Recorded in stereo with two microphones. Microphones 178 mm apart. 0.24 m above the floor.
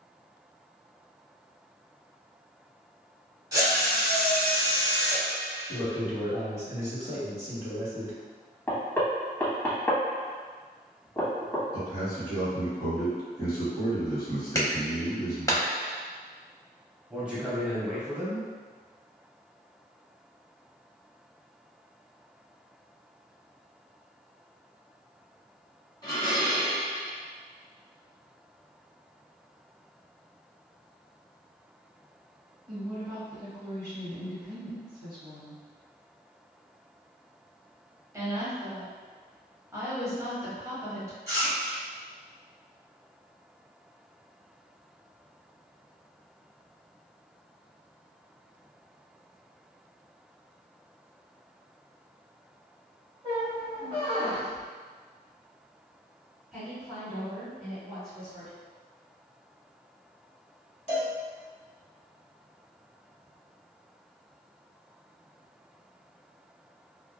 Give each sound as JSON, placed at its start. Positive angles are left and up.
{"t": 3.5, "sound": "a drill", "side_deg": -20, "distance_m": 1.0}
{"t": 5.7, "sound": "a man speaking", "side_deg": -20, "distance_m": 1.7}
{"t": 8.7, "sound": "knocking", "side_deg": 15, "distance_m": 0.9}
{"t": 11.7, "sound": "a man speaking", "side_deg": 20, "distance_m": 1.2}
{"t": 14.6, "sound": "a clap", "side_deg": 20, "distance_m": 0.7}
{"t": 17.1, "sound": "a man speaking", "side_deg": -5, "distance_m": 0.9}
{"t": 26.0, "sound": "dishes clattering", "side_deg": 20, "distance_m": 1.4}
{"t": 32.7, "sound": "a woman speaking", "side_deg": -25, "distance_m": 1.8}
{"t": 38.1, "sound": "a woman speaking", "side_deg": -20, "distance_m": 1.0}
{"t": 41.3, "sound": "chewing", "side_deg": -15, "distance_m": 1.7}
{"t": 53.2, "sound": "a squeak", "side_deg": -25, "distance_m": 1.6}
{"t": 56.5, "sound": "a woman speaking", "side_deg": 0, "distance_m": 1.6}
{"t": 60.9, "sound": "a cowbell", "side_deg": 35, "distance_m": 1.1}